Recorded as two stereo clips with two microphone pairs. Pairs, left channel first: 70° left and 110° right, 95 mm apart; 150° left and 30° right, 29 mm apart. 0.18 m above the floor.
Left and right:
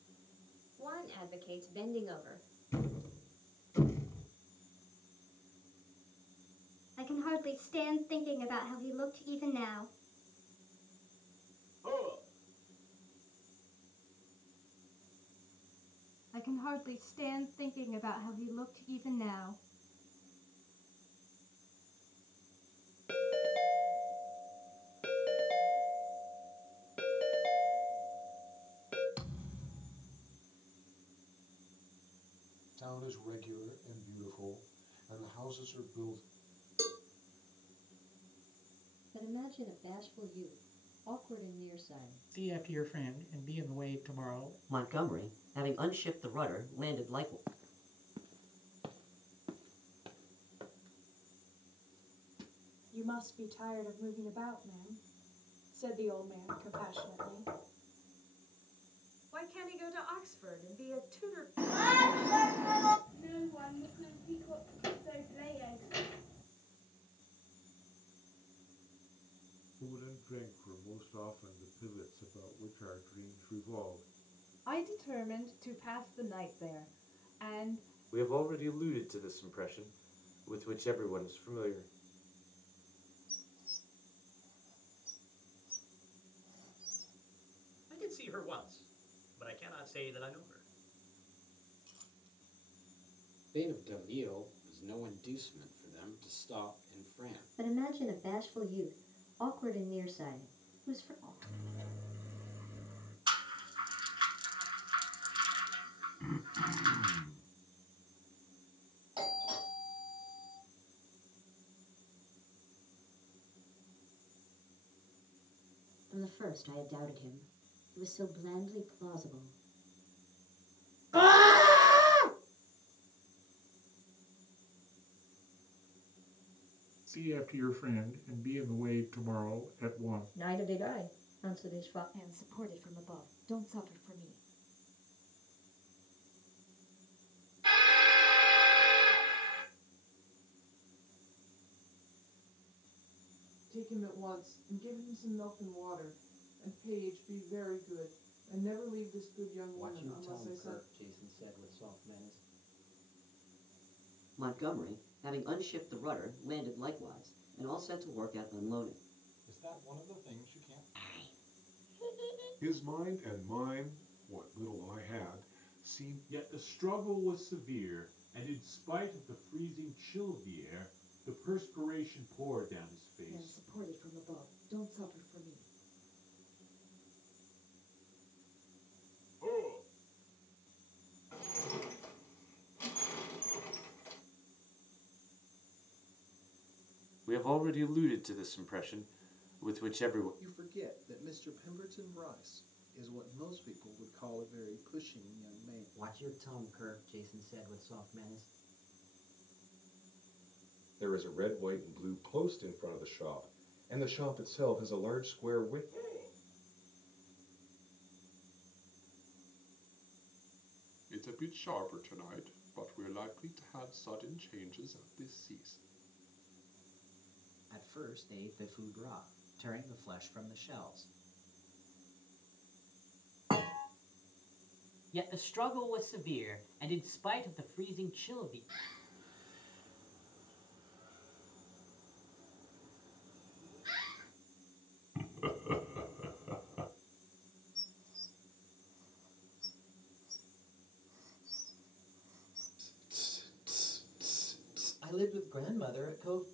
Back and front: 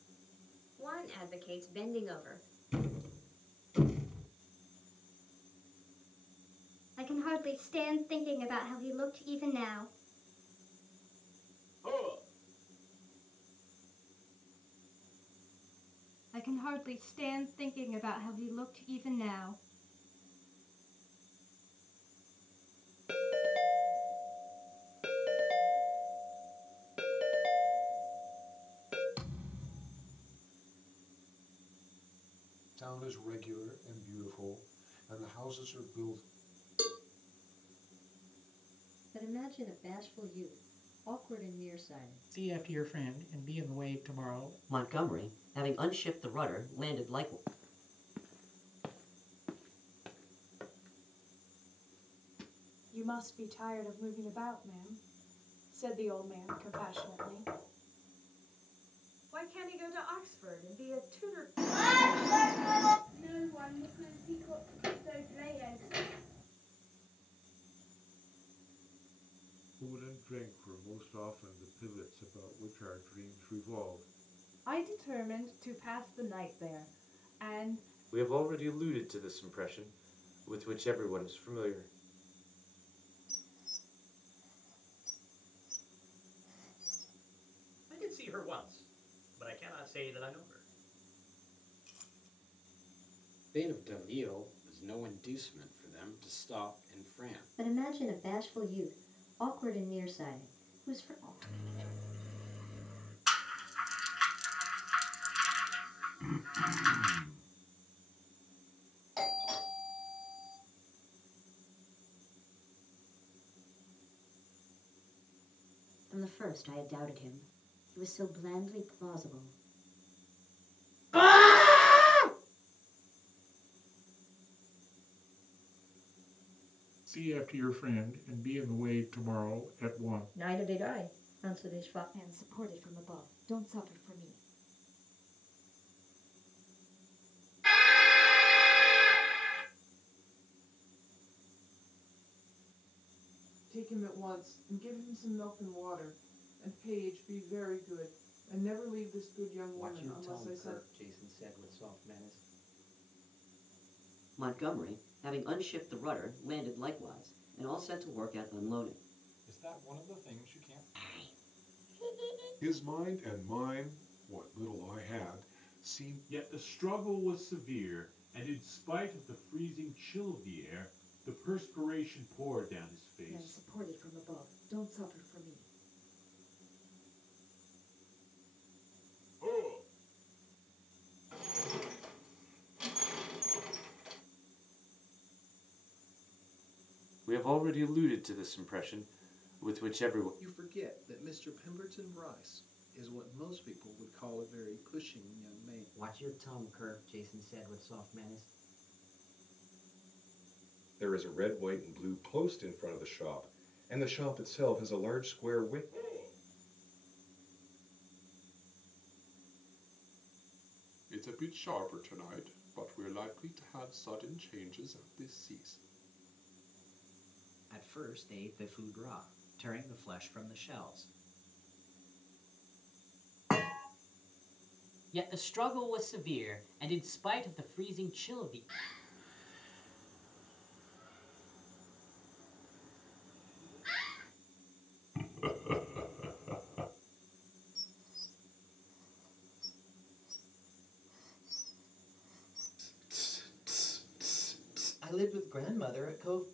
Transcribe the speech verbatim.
One advocates bending over. I can hardly stand thinking about how he looked even now. Oh. I can hardly stand thinking about how he looked even now. Town is regular and beautiful, and the houses are built. But imagine a bashful youth, awkward and nearsighted. See after your friend and be in the wave tomorrow. Montgomery, having unshipped the rudder, landed likewise. You must be tired of moving about, ma'am, said the old man compassionately. Why can't he go to Oxford and be a tutor? No one must know peacocks don't lay eggs. Food and drink were most often the pivots about which our dreams revolved. I determined to pass the night there, and... We have already alluded to this impression, with which everyone is familiar. I did see her once, but I cannot say that I know her. Spain of Deauville was no inducement for them to stop in France. But imagine a bashful youth, awkward and nearsighted, who's fr- From the first I had doubted him. He was so blandly plausible. See after your friend and be in the wave tomorrow at one. Neither did I, answered his father. And supported from above. Don't suffer for me. Take him at once and give him some milk and water. And Paige, be very good, and never leave this good young woman unless I send. Jason said with soft menace. Montgomery, having unshipped the rudder, landed likewise, and all set to work at unloading. Is that one of the things you can't? His mind and mine, what little I had, seemed. Yet the struggle was severe, and in spite of the freezing chill of the air, the perspiration poured down his face. And supported from above. Don't suffer for me. Oh. We have already alluded to this impression, with which everyone... You forget that Mister Pemberton Bryce is what most people would call a very pushing young man. Watch your tongue, Kirk, Jason said with soft menace. There is a red, white, and blue post in front of the shop, and the shop itself has a large square window. It's a bit sharper tonight, but we're likely to have sudden changes at this season. At first, they ate the food raw, tearing the flesh from the shells. Yet the struggle was severe, and in spite of the freezing chill of the... I lived with grandmother at Cove.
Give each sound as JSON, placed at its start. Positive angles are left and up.
{"t": 0.8, "sound": "a woman speaking", "azimuth_deg": -130, "distance_m": 2.5}
{"t": 2.7, "sound": "a thud", "azimuth_deg": 35, "distance_m": 0.8}
{"t": 7.0, "sound": "a woman speaking", "azimuth_deg": 5, "distance_m": 2.0}
{"t": 11.8, "sound": "a man speaking", "azimuth_deg": -145, "distance_m": 1.5}
{"t": 16.3, "sound": "a woman speaking", "azimuth_deg": 100, "distance_m": 1.2}
{"t": 23.1, "sound": "a ringtone", "azimuth_deg": 5, "distance_m": 1.2}
{"t": 29.2, "sound": "a thud", "azimuth_deg": -30, "distance_m": 1.5}
{"t": 32.8, "sound": "a man speaking", "azimuth_deg": -130, "distance_m": 4.0}
{"t": 36.8, "sound": "a cowbell", "azimuth_deg": -50, "distance_m": 0.5}
{"t": 39.1, "sound": "a woman speaking", "azimuth_deg": -105, "distance_m": 3.0}
{"t": 42.3, "sound": "a man speaking", "azimuth_deg": 110, "distance_m": 1.0}
{"t": 44.7, "sound": "a man speaking", "azimuth_deg": -160, "distance_m": 1.5}
{"t": 47.5, "sound": "footsteps", "azimuth_deg": -30, "distance_m": 0.5}
{"t": 52.9, "sound": "a woman speaking", "azimuth_deg": -120, "distance_m": 4.5}
{"t": 56.5, "sound": "knocking", "azimuth_deg": -130, "distance_m": 3.5}
{"t": 59.3, "sound": "a woman speaking", "azimuth_deg": -25, "distance_m": 1.7}
{"t": 61.6, "sound": "a shout", "azimuth_deg": -105, "distance_m": 1.0}
{"t": 63.1, "sound": "a child speaking", "azimuth_deg": 15, "distance_m": 1.6}
{"t": 69.8, "sound": "a man speaking", "azimuth_deg": 75, "distance_m": 1.6}
{"t": 74.7, "sound": "a woman speaking", "azimuth_deg": 20, "distance_m": 1.6}
{"t": 78.1, "sound": "a man speaking", "azimuth_deg": 30, "distance_m": 1.6}
{"t": 83.3, "sound": "dishes clattering", "azimuth_deg": -100, "distance_m": 2.5}
{"t": 87.9, "sound": "a man speaking", "azimuth_deg": -5, "distance_m": 2.0}
{"t": 91.9, "sound": "a clink", "azimuth_deg": -100, "distance_m": 2.5}
{"t": 93.5, "sound": "a man speaking", "azimuth_deg": -125, "distance_m": 3.5}
{"t": 97.6, "sound": "a woman speaking", "azimuth_deg": -140, "distance_m": 1.2}
{"t": 101.2, "sound": "a microwave", "azimuth_deg": -110, "distance_m": 1.0}
{"t": 103.3, "sound": "a rattle", "azimuth_deg": -110, "distance_m": 0.8}
{"t": 106.2, "sound": "throat clearing", "azimuth_deg": 25, "distance_m": 1.1}
{"t": 109.2, "sound": "a doorbell", "azimuth_deg": -120, "distance_m": 4.0}
{"t": 116.1, "sound": "a woman speaking", "azimuth_deg": -120, "distance_m": 2.5}
{"t": 121.1, "sound": "a scream", "azimuth_deg": -150, "distance_m": 2.5}
{"t": 127.1, "sound": "a man speaking", "azimuth_deg": -65, "distance_m": 1.6}
{"t": 130.3, "sound": "a woman speaking", "azimuth_deg": 30, "distance_m": 1.8}
{"t": 132.1, "sound": "a woman speaking", "azimuth_deg": -35, "distance_m": 1.4}
{"t": 137.6, "sound": "an alarm", "azimuth_deg": -120, "distance_m": 1.7}
{"t": 143.7, "sound": "a woman speaking", "azimuth_deg": -130, "distance_m": 2.5}
{"t": 149.8, "sound": "a man speaking", "azimuth_deg": -125, "distance_m": 3.5}
{"t": 154.4, "sound": "a man speaking", "azimuth_deg": -95, "distance_m": 2.0}
{"t": 159.5, "sound": "a man speaking", "azimuth_deg": -115, "distance_m": 3.5}
{"t": 160.9, "sound": "a child speaking", "azimuth_deg": 20, "distance_m": 0.7}
{"t": 162.6, "sound": "a man speaking", "azimuth_deg": -125, "distance_m": 1.0}
{"t": 166.3, "sound": "a man speaking", "azimuth_deg": -125, "distance_m": 1.6}
{"t": 173.3, "sound": "a woman speaking", "azimuth_deg": -115, "distance_m": 3.0}
{"t": 179.4, "sound": "a man speaking", "azimuth_deg": 90, "distance_m": 1.7}
{"t": 181.3, "sound": "dishes clattering", "azimuth_deg": 20, "distance_m": 1.2}
{"t": 187.3, "sound": "a man speaking", "azimuth_deg": 0, "distance_m": 1.0}
{"t": 190.4, "sound": "a man speaking", "azimuth_deg": -95, "distance_m": 1.8}
{"t": 195.9, "sound": "a man speaking", "azimuth_deg": -125, "distance_m": 2.0}
{"t": 201.0, "sound": "a man speaking", "azimuth_deg": -130, "distance_m": 3.0}
{"t": 205.9, "sound": "a man speaking", "azimuth_deg": 5, "distance_m": 2.0}
{"t": 211.1, "sound": "a man speaking", "azimuth_deg": 15, "distance_m": 1.0}
{"t": 217.7, "sound": "a man speaking", "azimuth_deg": -115, "distance_m": 1.7}
{"t": 223.5, "sound": "a thud", "azimuth_deg": -100, "distance_m": 1.2}
{"t": 225.1, "sound": "a man speaking", "azimuth_deg": 90, "distance_m": 1.0}
{"t": 228.7, "sound": "a bird", "azimuth_deg": -135, "distance_m": 1.2}
{"t": 235.2, "sound": "laughter", "azimuth_deg": -160, "distance_m": 1.5}
{"t": 237.8, "sound": "dishes clattering", "azimuth_deg": -115, "distance_m": 0.9}
{"t": 242.8, "sound": "a hiss", "azimuth_deg": -120, "distance_m": 2.0}
{"t": 245.0, "sound": "a man speaking", "azimuth_deg": -115, "distance_m": 3.0}